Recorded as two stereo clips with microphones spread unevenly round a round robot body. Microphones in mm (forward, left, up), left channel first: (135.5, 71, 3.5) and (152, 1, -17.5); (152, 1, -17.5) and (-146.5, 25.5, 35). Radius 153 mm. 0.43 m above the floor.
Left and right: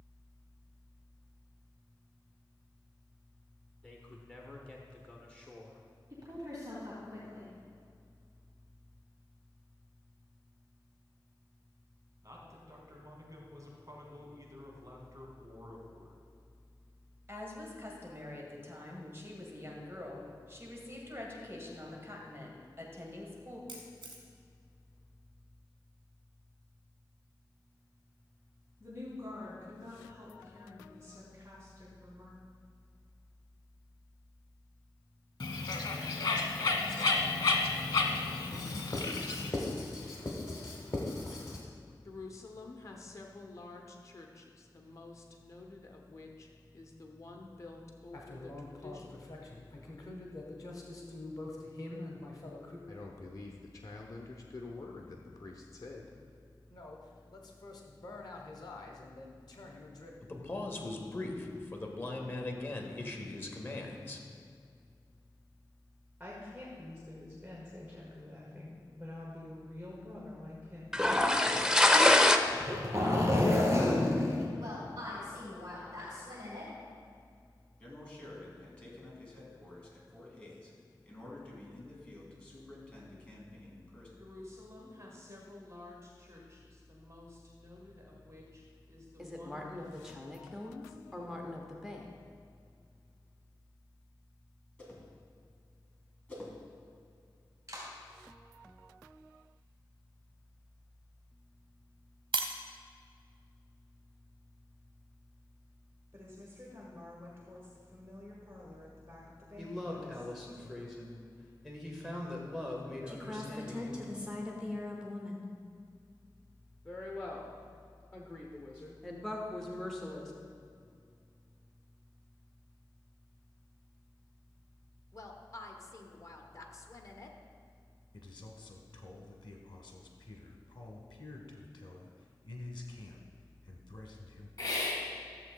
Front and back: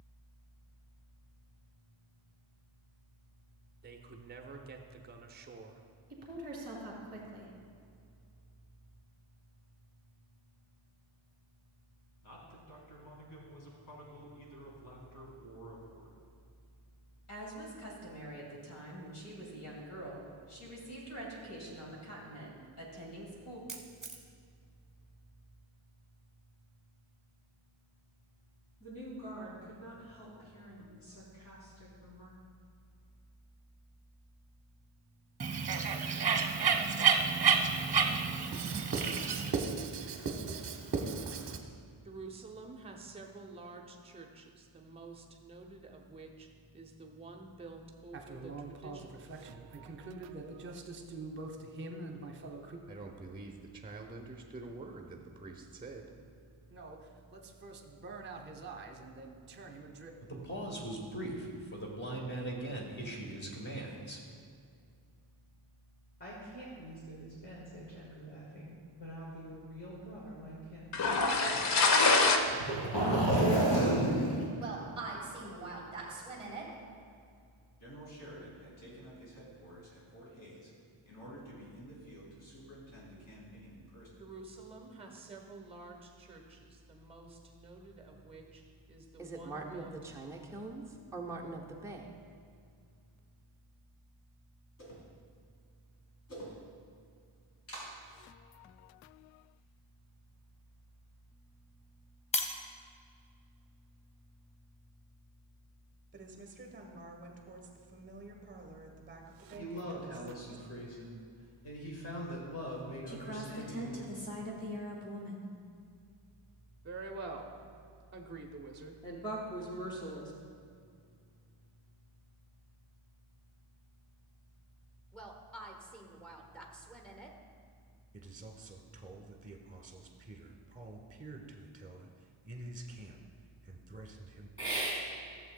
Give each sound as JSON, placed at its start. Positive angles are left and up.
{"t": 3.8, "sound": "a man speaking", "azimuth_deg": -155, "distance_m": 0.7}
{"t": 6.1, "sound": "a woman speaking", "azimuth_deg": -120, "distance_m": 2.5}
{"t": 12.2, "sound": "a man speaking", "azimuth_deg": -35, "distance_m": 3.0}
{"t": 17.3, "sound": "a woman speaking", "azimuth_deg": -30, "distance_m": 2.0}
{"t": 23.7, "sound": "a camera shutter", "azimuth_deg": -100, "distance_m": 0.8}
{"t": 28.8, "sound": "a woman speaking", "azimuth_deg": -25, "distance_m": 3.5}
{"t": 35.4, "sound": "a bird", "azimuth_deg": 110, "distance_m": 0.7}
{"t": 38.5, "sound": "writing", "azimuth_deg": 155, "distance_m": 0.9}
{"t": 42.0, "sound": "a woman speaking", "azimuth_deg": 105, "distance_m": 0.7}
{"t": 48.1, "sound": "a man speaking", "azimuth_deg": 135, "distance_m": 0.9}
{"t": 52.9, "sound": "a man speaking", "azimuth_deg": 95, "distance_m": 0.8}
{"t": 56.7, "sound": "a man speaking", "azimuth_deg": 125, "distance_m": 0.9}
{"t": 60.2, "sound": "a man speaking", "azimuth_deg": 35, "distance_m": 1.7}
{"t": 66.2, "sound": "a woman speaking", "azimuth_deg": -35, "distance_m": 1.7}
{"t": 70.9, "sound": "a toilet flushing", "azimuth_deg": -5, "distance_m": 0.8}
{"t": 72.5, "sound": "a zipper", "azimuth_deg": -25, "distance_m": 3.0}
{"t": 74.6, "sound": "a woman speaking", "azimuth_deg": -105, "distance_m": 2.5}
{"t": 77.8, "sound": "a man speaking", "azimuth_deg": 30, "distance_m": 4.0}
{"t": 84.2, "sound": "a woman speaking", "azimuth_deg": -110, "distance_m": 1.2}
{"t": 89.2, "sound": "a woman speaking", "azimuth_deg": -90, "distance_m": 0.7}
{"t": 94.8, "sound": "a whoosh", "azimuth_deg": 35, "distance_m": 3.0}
{"t": 97.7, "sound": "a clap", "azimuth_deg": -45, "distance_m": 3.0}
{"t": 102.3, "sound": "breaking glass", "azimuth_deg": -75, "distance_m": 0.5}
{"t": 106.1, "sound": "a woman speaking", "azimuth_deg": -120, "distance_m": 1.3}
{"t": 109.6, "sound": "a man speaking", "azimuth_deg": 0, "distance_m": 1.8}
{"t": 113.1, "sound": "a woman speaking", "azimuth_deg": -30, "distance_m": 1.2}
{"t": 116.8, "sound": "a woman speaking", "azimuth_deg": 180, "distance_m": 0.7}
{"t": 119.0, "sound": "a woman speaking", "azimuth_deg": -15, "distance_m": 1.1}
{"t": 125.1, "sound": "a woman speaking", "azimuth_deg": 65, "distance_m": 1.1}
{"t": 128.1, "sound": "a man speaking", "azimuth_deg": 110, "distance_m": 1.2}
{"t": 134.6, "sound": "a hiss", "azimuth_deg": 65, "distance_m": 3.5}